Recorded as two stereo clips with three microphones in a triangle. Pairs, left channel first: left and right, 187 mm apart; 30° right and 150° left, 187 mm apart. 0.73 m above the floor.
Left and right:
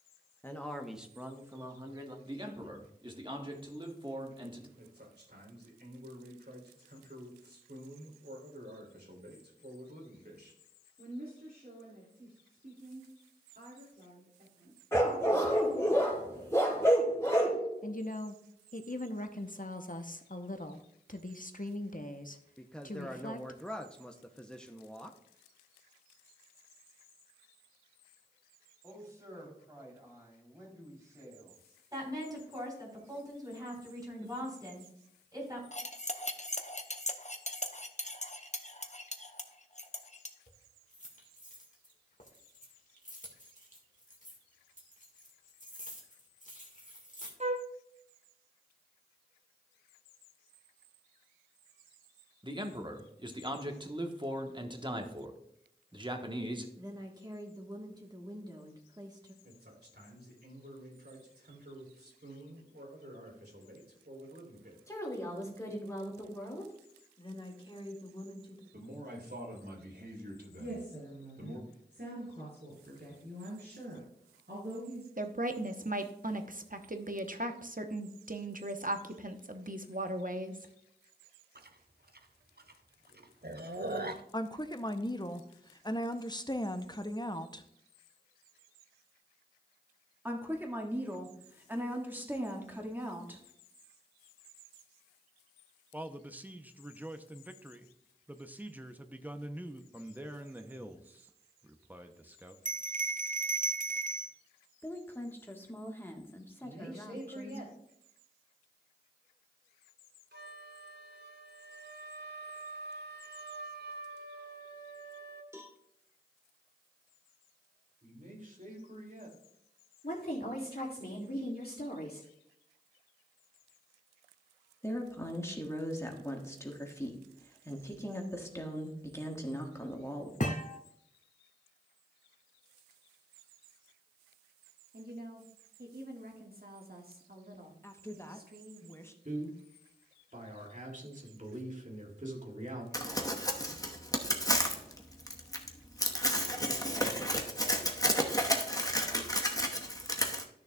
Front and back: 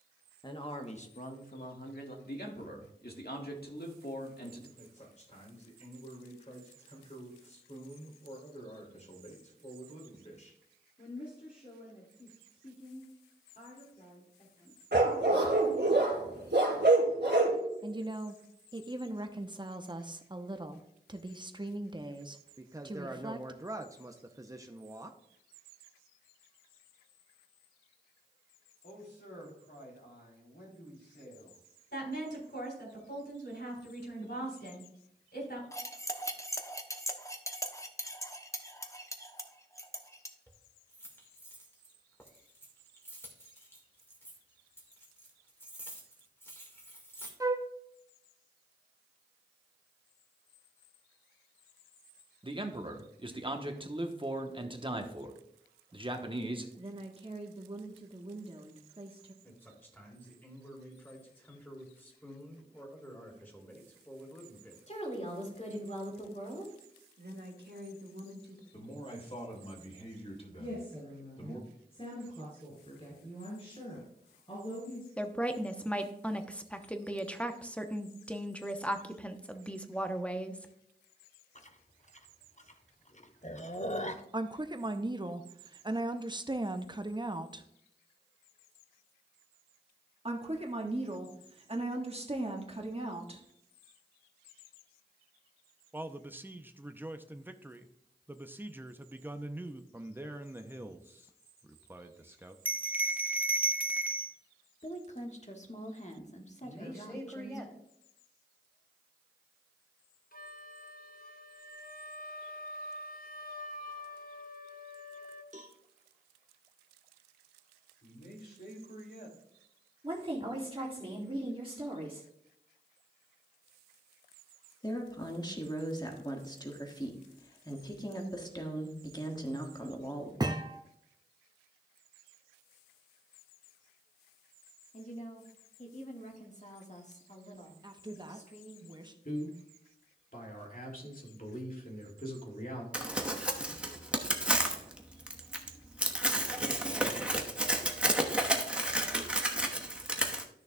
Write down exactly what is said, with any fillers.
An army sprung from a hundred. The emperor is the object to live for and to... At such times, the angler may try to tempt her with spoon or other artificial bait, or with living fish. When Mister Sherwin had ceased speaking, I replied at once. And you know, it even reconciles us a little to these streaming days. Because there reflect... are no more drugs, must the physician walk? Oh, sir, cried I, when do we sail? That meant, of course, that the Fultons would have to return to Boston. If that... The emperor is the object to live for and to die for. The Japanese... Then I carried the woman to the window and placed her... At such times, the angler may try to tempt her with spoon or other artificial bait, or with living fish. Surely all is good and well with the world. Then I carried the woman to the... The more I thought of my behavior to them... Yes, Selina. The more... Santa Claus will forget you, I'm sure. Although he's... Their brightness might unexpectedly attract certain dangerous occupants of these waterways. I'm quick at my needle, and I understand cutting out. I'm quick at my needle, and I understand cutting out. While the besieged rejoiced in victory, the besiegers had begun anew. From there in the hills, replied the scout. Billy clenched her small hands and set her around Juliet. We may save her yet. One thing always strikes me in reading your stories. Thereupon she rose at once to her feet, and picking up a stone, began to knock on the wall. And you know, it even reconciles us a little. After that, wish due by our absence of belief in their physical reality.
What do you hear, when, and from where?
0.4 s a man speaking: 20° left, 0.9 m; by 2.1 s 25° right, 1.5 m
2.2 s a man speaking: 30° right, 1.7 m
4.8 s a man speaking: 75° right, 3 m
11.0 s a woman speaking: 70° right, 2 m
14.9 s a dog barking: 165° left, 2.0 m
17.8 s a woman speaking: 95° left, 0.8 m
22.6 s a man speaking: 165° left, 0.6 m
28.8 s a man speaking: 20° right, 3.5 m
31.9 s a woman speaking: 20° right, 4 m
35.7 s cutlery clinking: 40° left, 0.7 m
40.5 s keys jangling: 45° left, 1.8 m
47.4 s a flute: 140° right, 0.6 m
52.4 s a man speaking: 150° right, 1.1 m
56.8 s a woman speaking: 155° right, 1.2 m
59.4 s a man speaking: 110° right, 3 m
64.9 s a woman speaking: 15° left, 3 m
67.2 s a woman speaking: 150° left, 1.9 m
68.7 s a man speaking: 85° right, 3 m
70.6 s a woman speaking: 85° right, 5 m
75.2 s a woman speaking: 110° right, 0.9 m
81.5 s chewing: 75° right, 0.7 m
84.3 s a woman speaking: 120° left, 0.6 m
90.2 s a woman speaking: 165° right, 1.5 m
95.9 s a man speaking: 155° right, 0.6 m
99.9 s a man speaking: 155° right, 0.6 m
102.7 s a bell: 130° right, 0.5 m
104.8 s a woman speaking: 15° left, 1.4 m
106.6 s a man speaking: 105° right, 2.5 m
110.3 s a flute: 70° right, 0.8 m
115.5 s a cowbell: 165° right, 0.9 m
118.0 s a man speaking: 50° right, 2.5 m
120.0 s a woman speaking: 95° left, 1.9 m
124.8 s a woman speaking: 25° left, 1.3 m
130.4 s a thud: 95° left, 0.9 m
134.9 s a woman speaking: 75° right, 1.6 m
137.8 s a woman speaking: 140° left, 0.8 m
139.2 s a man speaking: 55° right, 2 m
142.9 s crumpling: 80° left, 1.0 m